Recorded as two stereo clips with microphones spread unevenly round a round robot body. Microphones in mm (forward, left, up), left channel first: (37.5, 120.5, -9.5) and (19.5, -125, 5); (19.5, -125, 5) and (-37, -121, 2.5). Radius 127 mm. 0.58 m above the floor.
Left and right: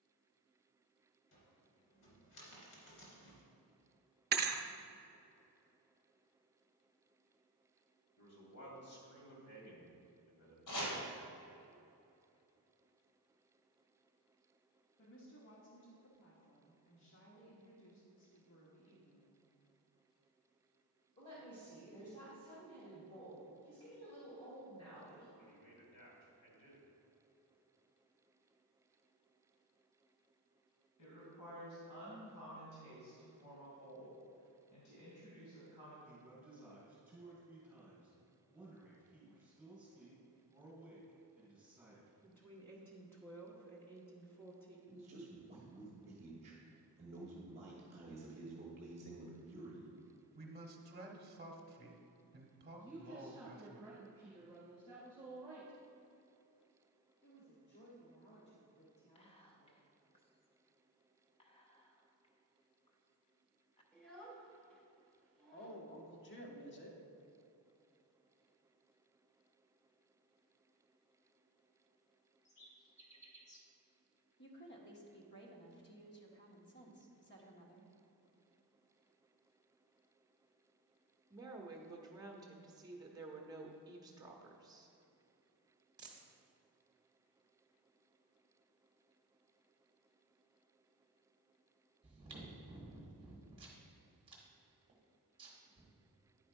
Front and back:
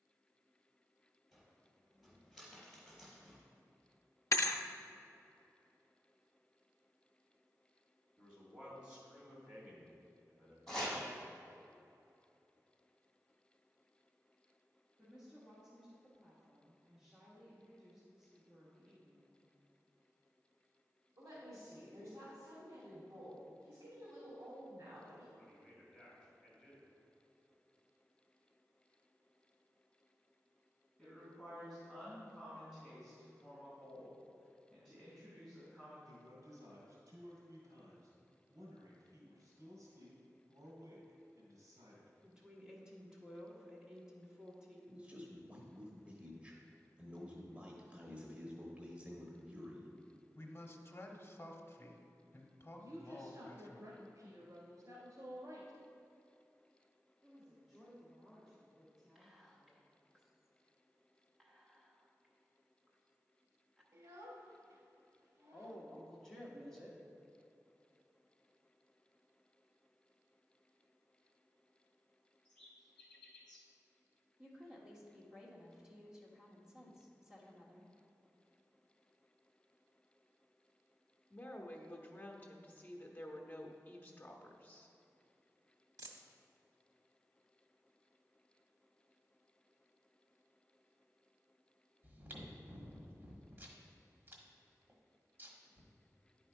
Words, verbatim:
There was a wild scream of agony, and then silence followed. But Mister Watson took the platform and shyly introduced the speaker of the evening. Let me see, there's that some man in gold. He's getting a little old now, but he... But he made adapt and did. It requires uncommon taste to form a whole, and to introduce a commonly rubbed his eyes two or three times, wondering if he were still asleep or awake, and decided. Between eighteen twelve and eighteen fourteen. He was just white with age, and those light eyes of his were blazing with fury. We must tread softly and talk You just stop your carefully. grunting, Peter Ruggles. That was all right. It was a joyful hour to the good townspeople. Yep. Oh, Uncle Jim, is it? You could at least be brave enough to use your common sense, said her mother. Merriwig looked round him to see that there were no eavesdroppers.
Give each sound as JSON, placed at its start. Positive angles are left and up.
{"t": 1.3, "sound": "a cupboard door", "azimuth_deg": 85, "distance_m": 2.5}
{"t": 4.3, "sound": "a thud", "azimuth_deg": -40, "distance_m": 0.6}
{"t": 8.2, "sound": "a man speaking", "azimuth_deg": 105, "distance_m": 3.0}
{"t": 10.7, "sound": "chopping", "azimuth_deg": 80, "distance_m": 2.5}
{"t": 15.0, "sound": "a woman speaking", "azimuth_deg": 100, "distance_m": 1.1}
{"t": 21.2, "sound": "a woman speaking", "azimuth_deg": 155, "distance_m": 2.0}
{"t": 25.4, "sound": "a man speaking", "azimuth_deg": 90, "distance_m": 3.0}
{"t": 31.0, "sound": "a woman speaking", "azimuth_deg": 80, "distance_m": 3.0}
{"t": 36.0, "sound": "a man speaking", "azimuth_deg": -175, "distance_m": 2.5}
{"t": 42.2, "sound": "a woman speaking", "azimuth_deg": 140, "distance_m": 1.2}
{"t": 44.9, "sound": "a man speaking", "azimuth_deg": -145, "distance_m": 1.1}
{"t": 50.4, "sound": "a man speaking", "azimuth_deg": -45, "distance_m": 1.1}
{"t": 52.8, "sound": "a woman speaking", "azimuth_deg": -165, "distance_m": 2.0}
{"t": 57.2, "sound": "a woman speaking", "azimuth_deg": 85, "distance_m": 1.5}
{"t": 59.1, "sound": "whispering", "azimuth_deg": 100, "distance_m": 0.7}
{"t": 63.9, "sound": "a child speaking", "azimuth_deg": 175, "distance_m": 1.7}
{"t": 65.5, "sound": "a woman speaking", "azimuth_deg": 80, "distance_m": 1.1}
{"t": 72.5, "sound": "a bird", "azimuth_deg": 60, "distance_m": 1.2}
{"t": 74.4, "sound": "a woman speaking", "azimuth_deg": 110, "distance_m": 1.3}
{"t": 81.3, "sound": "a woman speaking", "azimuth_deg": -25, "distance_m": 0.9}
{"t": 86.0, "sound": "a dropped coin", "azimuth_deg": -170, "distance_m": 0.9}
{"t": 92.0, "sound": "chewing", "azimuth_deg": -160, "distance_m": 1.5}